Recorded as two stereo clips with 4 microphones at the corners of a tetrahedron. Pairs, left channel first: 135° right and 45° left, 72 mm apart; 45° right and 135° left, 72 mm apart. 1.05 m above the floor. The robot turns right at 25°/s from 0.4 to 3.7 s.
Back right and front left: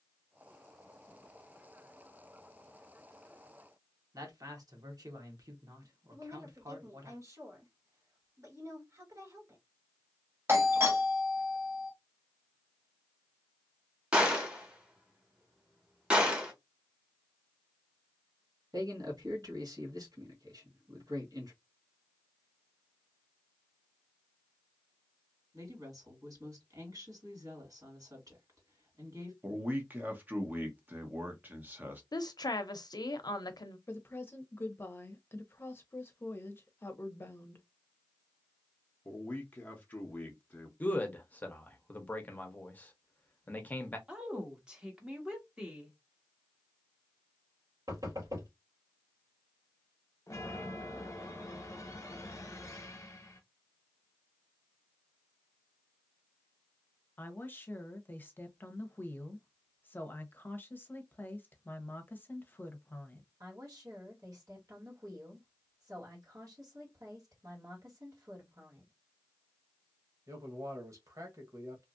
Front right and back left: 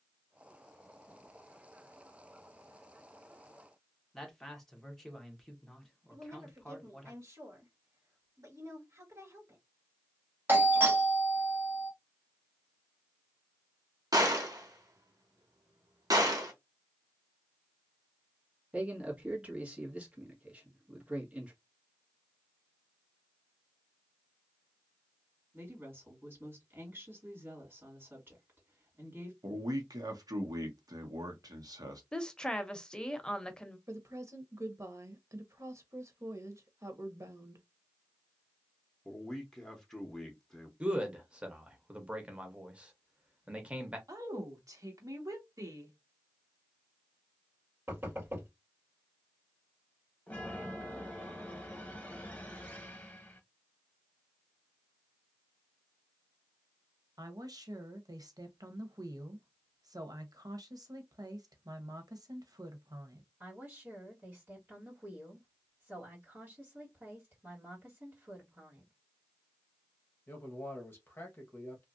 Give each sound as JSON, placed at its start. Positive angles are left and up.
{"t": 4.1, "sound": "a man speaking", "azimuth_deg": 35, "distance_m": 1.2}
{"t": 6.1, "sound": "a woman speaking", "azimuth_deg": 90, "distance_m": 1.5}
{"t": 10.5, "sound": "a doorbell", "azimuth_deg": 85, "distance_m": 1.2}
{"t": 14.1, "sound": "a gunshot", "azimuth_deg": 115, "distance_m": 1.2}
{"t": 18.7, "sound": "a man speaking", "azimuth_deg": 65, "distance_m": 1.5}
{"t": 25.5, "sound": "a woman speaking", "azimuth_deg": 75, "distance_m": 2.5}
{"t": 29.4, "sound": "a man speaking", "azimuth_deg": 110, "distance_m": 1.1}
{"t": 32.1, "sound": "a woman speaking", "azimuth_deg": -125, "distance_m": 0.6}
{"t": 33.9, "sound": "a woman speaking", "azimuth_deg": 175, "distance_m": 0.8}
{"t": 39.0, "sound": "a man speaking", "azimuth_deg": -115, "distance_m": 0.7}
{"t": 40.8, "sound": "a man speaking", "azimuth_deg": -170, "distance_m": 0.8}
{"t": 44.1, "sound": "a woman speaking", "azimuth_deg": 120, "distance_m": 1.2}
{"t": 47.9, "sound": "knocking", "azimuth_deg": 75, "distance_m": 1.9}
{"t": 50.3, "sound": "a chime", "azimuth_deg": -105, "distance_m": 0.9}
{"t": 57.2, "sound": "a woman speaking", "azimuth_deg": 165, "distance_m": 0.8}
{"t": 63.4, "sound": "a woman speaking", "azimuth_deg": 80, "distance_m": 1.8}
{"t": 70.3, "sound": "a man speaking", "azimuth_deg": 10, "distance_m": 1.1}